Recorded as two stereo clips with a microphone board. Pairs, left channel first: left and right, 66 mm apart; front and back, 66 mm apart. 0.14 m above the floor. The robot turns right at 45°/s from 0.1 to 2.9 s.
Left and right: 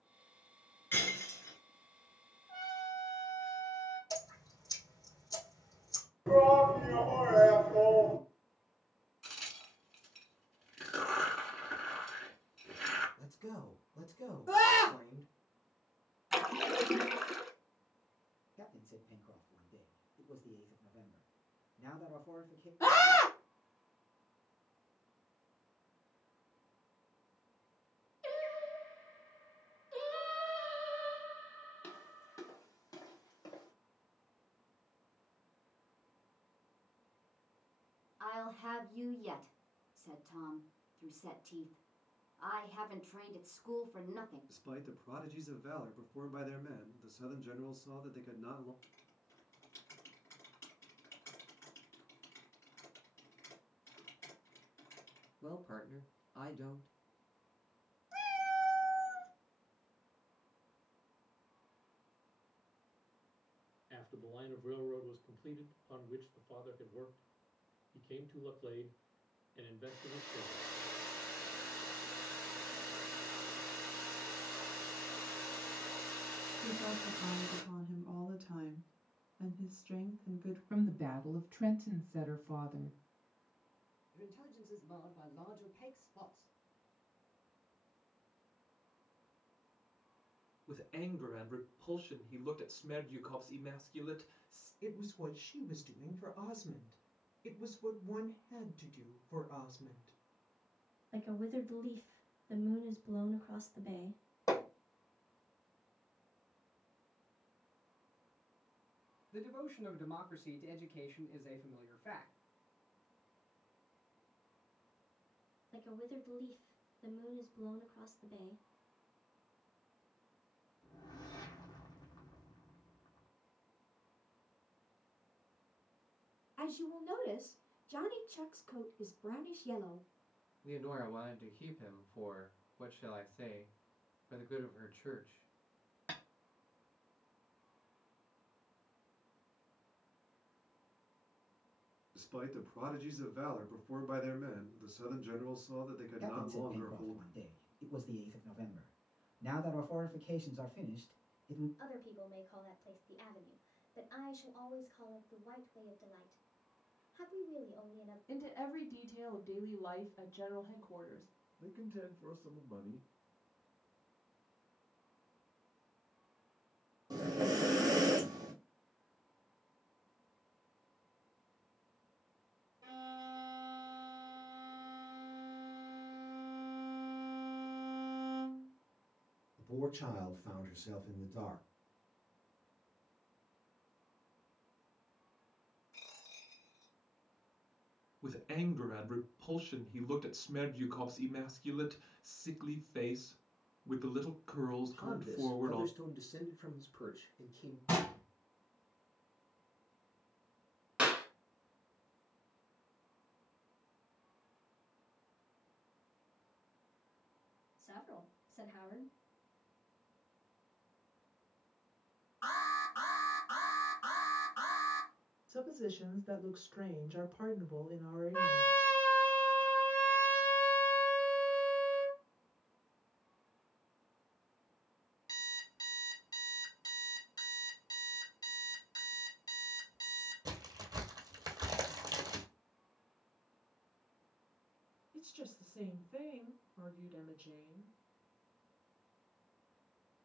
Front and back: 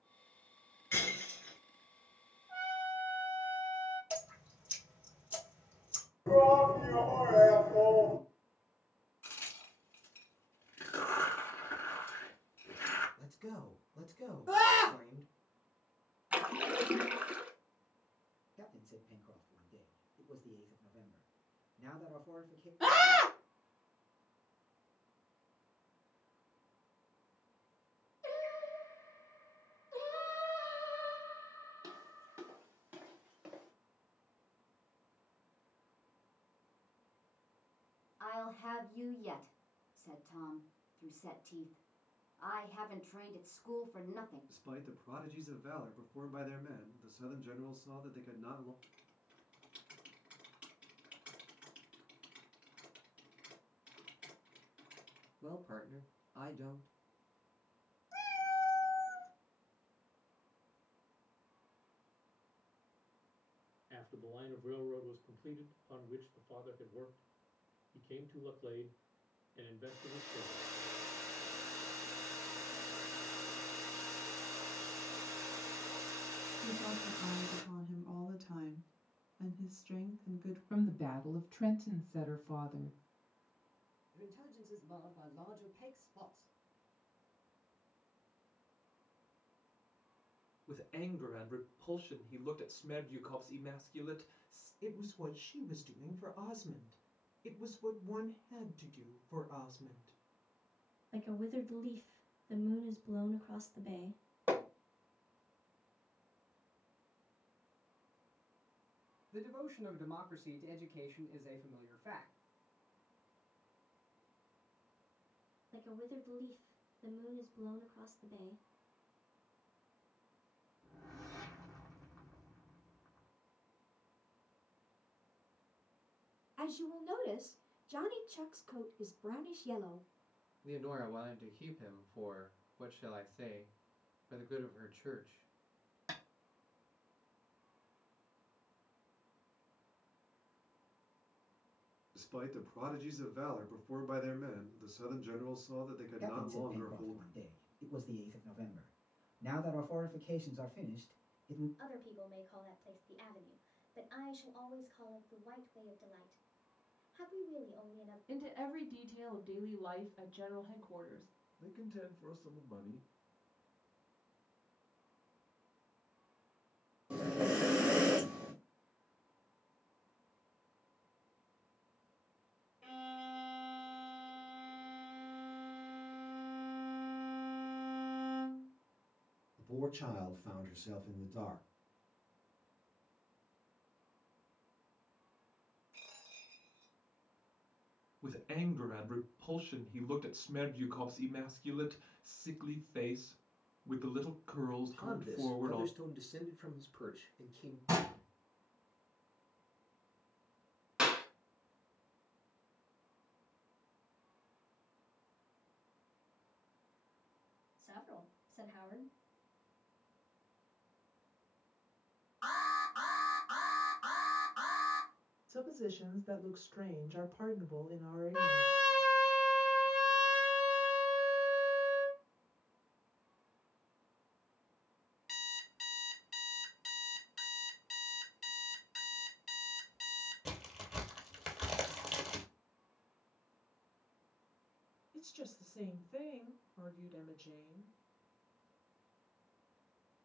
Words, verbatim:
Drop your asshole. Let's go. Let's go. Ah! Exclaimed. Captain, said Pencroft one day. It was the eighth of November. Now that our fortification... Ah! I'll have you yet, said Tom, through set teeth. I haven't trained at school for nothing. Despite the prodigies of valor performed by their men, the Southern generals saw that they could not... Lo well, partner, I don't. After the line of railroad was completed, upon which the father had worked, he came to Laclede and invested his share. He felt her eyes upon him all the time, and his strength and good from the Battle of Trenton, said her father. Your intelligence is marred by large opaque spots. With anger and repulsion, he looked at Smerdyukov's emasculate... It was what she was doing for Osmond. It was what one had to do for Osmond. Like a withered leaf, the moon is blown across the bay. The devotion of democracy to education is a familiar fact. Like a withered leaf, the moon is blown across the bay. As you will notice, Johnny Chuck's coat is brownish yellow. Leonora wanted to keep him for, what shall I say, for the good of her church. Despite the prodigies of valor performed by their men, the Southern generals saw that they could Captain not longer hold... One day. It was the eighth of November. Now that our fortifications are finished, it will... Other people may call that place the Avenue, but I shall always call it the White Way of Delight. Have we really only enough... Into every detail of daily life at General Headquarters. They contend for a sum of money. The poor child found herself in the dark. With anger and repulsion, he looked at Smerdyukov's emasculate, sickly face, with the little curls curled forward. Featherstone descended from his perch and came... Several, said Howard. Suppositions that look strange are pardonable in our ignorance. It's just the same thing, argued Emma Jane.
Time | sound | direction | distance
0.9 | breaking glass | 40° left | 0.7 m
2.5 | a trumpet | 105° left | 1.6 m
4.1 | dripping | 110° left | 1.8 m
6.3 | a shout | straight ahead | 1.5 m
9.2 | a crack | 5° left | 1.2 m
13.2 | a man speaking | 90° left | 2.5 m
14.5 | a scream | 110° left | 2 m
16.3 | a splash | 170° right | 0.5 m
18.6 | a man speaking | 100° left | 1.5 m
22.8 | a scream | 100° left | 1.8 m
28.2 | singing | 10° left | 1.3 m
31.8 | footsteps | 150° left | 1.4 m
38.2 | a woman speaking | 15° right | 1.1 m
44.5 | a man speaking | 170° left | 1.1 m
48.8 | writing | 120° left | 2 m
55.4 | a woman speaking | 170° left | 1.9 m
58.1 | a cat meowing | 10° right | 0.6 m
63.9 | a man speaking | 160° left | 2 m
69.9 | a hair dryer | 155° left | 2 m
76.6 | a woman speaking | 115° right | 1.1 m
80.7 | a woman speaking | 60° right | 1.8 m
84.1 | a man speaking | 145° left | 2.5 m
90.7 | a man speaking | 30° left | 1.1 m
94.8 | a woman speaking | 150° left | 2.5 m
101.1 | a woman speaking | 145° right | 1.5 m
104.5 | hammering | 120° left | 1.8 m
109.3 | a man speaking | 145° left | 2 m
115.7 | a woman speaking | 165° left | 2.0 m
120.8 | a whoosh | 85° left | 1.1 m
126.6 | a woman speaking | 130° left | 1.2 m
130.6 | a man speaking | 120° left | 1.2 m
136.1 | tapping | 150° left | 1.3 m
142.2 | a man speaking | 130° right | 1.2 m
146.2 | a man speaking | 155° right | 1.9 m
151.8 | a woman speaking | 100° left | 2.5 m
158.3 | a woman speaking | 115° left | 1.9 m
161.6 | a man speaking | 85° right | 1.6 m
167.1 | breathing | 105° right | 1.1 m
172.8 | a violin | 100° right | 0.9 m
179.6 | a man speaking | 140° left | 2.5 m
185.9 | a dropped coin | 130° left | 1.5 m
188.2 | a man speaking | straight behind | 1.1 m
194.8 | a man speaking | 95° left | 2.5 m
197.9 | knocking | 145° left | 2 m
201.0 | a clap | 125° right | 0.9 m
207.8 | a woman speaking | 130° left | 2.5 m
212.4 | an alarm | 80° left | 2.5 m
215.5 | a woman speaking | 155° right | 1.3 m
218.3 | a trumpet | 120° left | 0.8 m
225.3 | an alarm clock | 90° left | 2.0 m
230.4 | a crack | 95° right | 1.0 m
235.1 | a woman speaking | 60° right | 1.1 m